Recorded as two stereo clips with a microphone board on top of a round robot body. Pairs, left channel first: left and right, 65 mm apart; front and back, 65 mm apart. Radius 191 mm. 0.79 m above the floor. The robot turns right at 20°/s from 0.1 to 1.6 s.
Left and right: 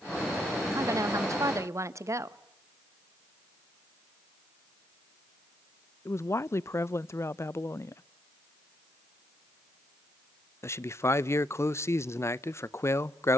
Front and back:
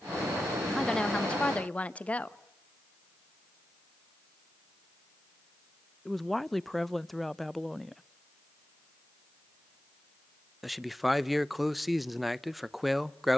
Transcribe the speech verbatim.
I don't know how much farther you want it to go. It was widely prevalent throughout Babylonia. There should be five-year closed seasons enacted for quail, grouse,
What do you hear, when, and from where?
0.8 s a woman speaking: 80° right, 1.5 m; by 2.4 s 65° right, 1.5 m
6.0 s a woman speaking: 85° left, 0.6 m
10.6 s a man speaking: 90° left, 0.9 m